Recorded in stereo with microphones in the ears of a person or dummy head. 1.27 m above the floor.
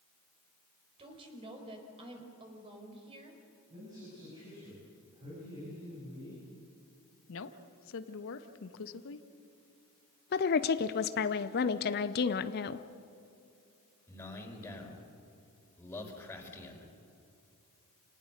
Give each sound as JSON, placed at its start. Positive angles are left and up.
{"t": 1.0, "sound": "a woman speaking", "side_deg": -30, "distance_m": 4.5}
{"t": 3.7, "sound": "a man speaking", "side_deg": -35, "distance_m": 7.0}
{"t": 7.3, "sound": "a woman speaking", "side_deg": 75, "distance_m": 1.4}
{"t": 10.3, "sound": "a woman speaking", "side_deg": 50, "distance_m": 0.7}
{"t": 14.1, "sound": "a man speaking", "side_deg": 10, "distance_m": 4.5}